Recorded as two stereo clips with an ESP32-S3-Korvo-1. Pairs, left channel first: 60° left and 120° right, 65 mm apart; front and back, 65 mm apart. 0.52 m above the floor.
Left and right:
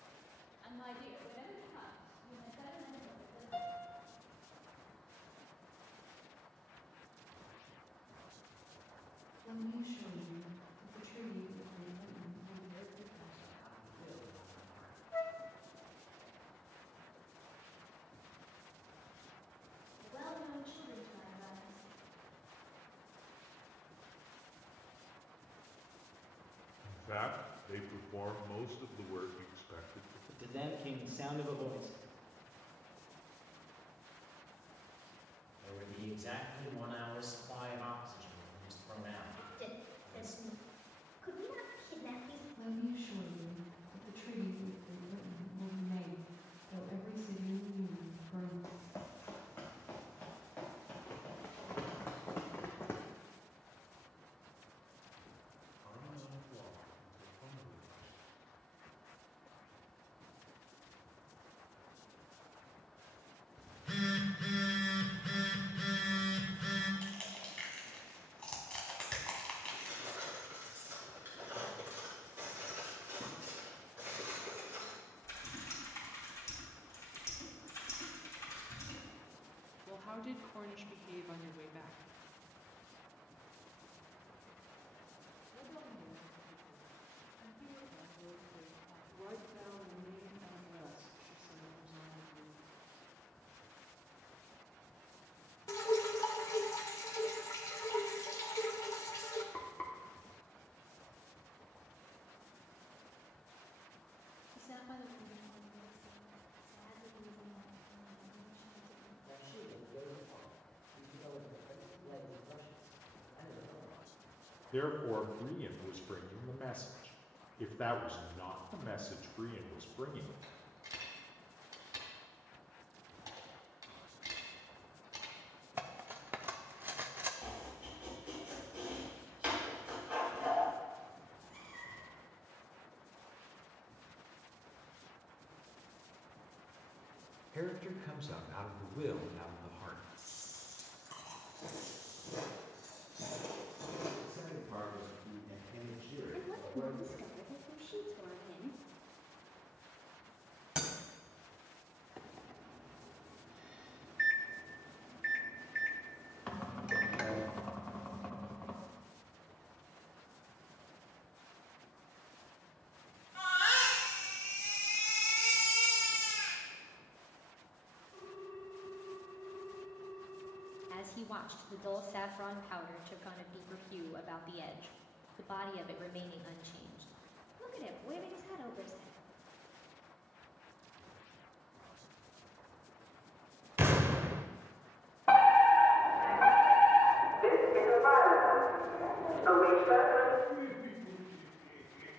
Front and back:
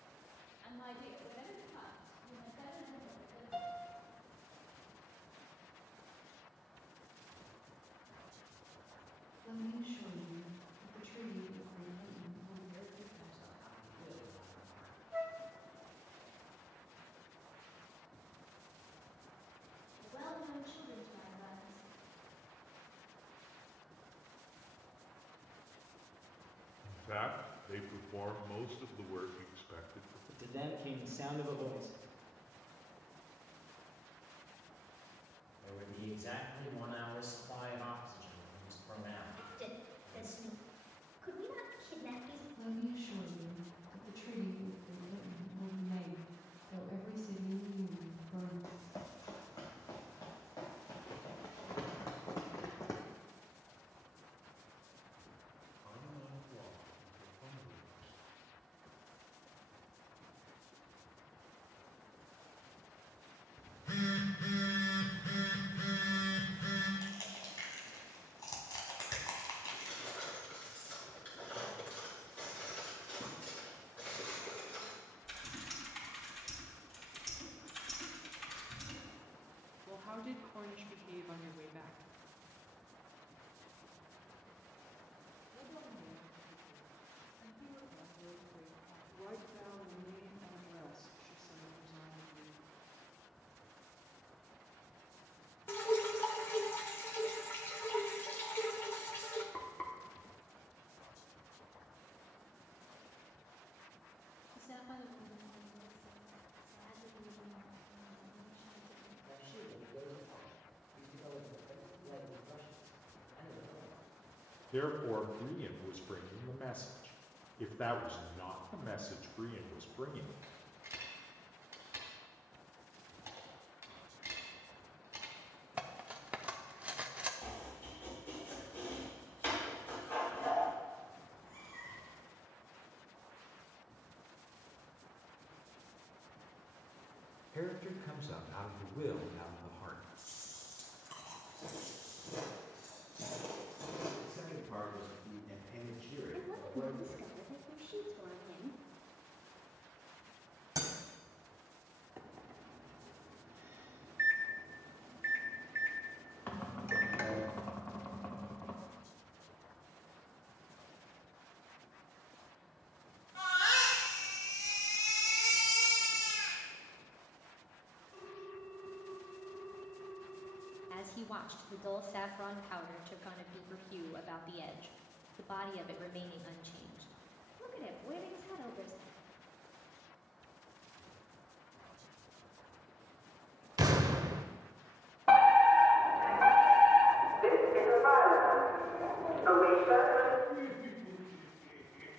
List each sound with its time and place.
0.6 s a woman speaking: 35° right, 1.0 m; by 3.4 s 35° left, 3 m
3.5 s a piano: 105° left, 1.6 m
9.4 s a woman speaking: 50° left, 4.5 m
12.7 s a man speaking: 65° left, 2.5 m
15.1 s a flute: 115° left, 0.6 m
20.0 s a woman speaking: 10° right, 3.5 m
26.8 s a man speaking: 55° left, 0.9 m
30.3 s a man speaking: 170° right, 1.2 m
35.6 s a man speaking: 35° right, 3 m
39.4 s a woman speaking: 115° left, 2.5 m
42.6 s a woman speaking: 5° left, 4.5 m
48.6 s running footsteps: 35° left, 1.1 m; by 52.0 s 10° right, 4.5 m
51.0 s running footsteps: 5° left, 2.5 m; by 53.0 s 15° left, 1.2 m
55.8 s a man speaking: 55° left, 1.8 m
58.0 s whispering: 85° right, 2.5 m
63.6 s a phone buzzing: 25° right, 1.3 m
67.0 s crushing: 10° right, 1.6 m
69.7 s keys jangling: 60° right, 4.5 m
75.2 s typing on a keyboard: 85° left, 3 m
79.9 s a woman speaking: 150° left, 0.7 m
85.5 s a woman speaking: 5° left, 3.5 m
89.1 s a woman speaking: 75° right, 1.0 m
95.7 s dripping: 50° left, 0.9 m
99.5 s frying: 40° left, 1.2 m
104.5 s a woman speaking: 40° left, 1.0 m
109.2 s a man speaking: 55° left, 3 m
114.7 s a man speaking: 30° left, 0.8 m
120.4 s a dropped coin: 135° right, 1.5 m
125.8 s cutlery clinking: 130° right, 0.6 m
127.4 s chopping: 50° right, 3.5 m
131.2 s a cat meowing: 10° right, 2.5 m
137.5 s a man speaking: 40° right, 1.3 m
140.2 s chewing: 55° left, 2 m
144.2 s a man speaking: 85° right, 4 m
146.3 s a woman speaking: 130° left, 0.8 m
150.8 s breaking glass: 165° left, 1.6 m
152.2 s a microwave: straight behind, 0.7 m
156.5 s knocking: 5° left, 1.0 m
163.3 s a baby crying: 10° left, 1.6 m
168.1 s a ringtone: 65° left, 3 m
170.9 s a woman speaking: 35° left, 0.8 m
177.6 s a woman speaking: 10° right, 1.0 m
183.8 s an explosion: 170° right, 0.5 m
185.3 s a fire alarm: 80° left, 1.8 m
190.5 s laughter: 60° left, 3.5 m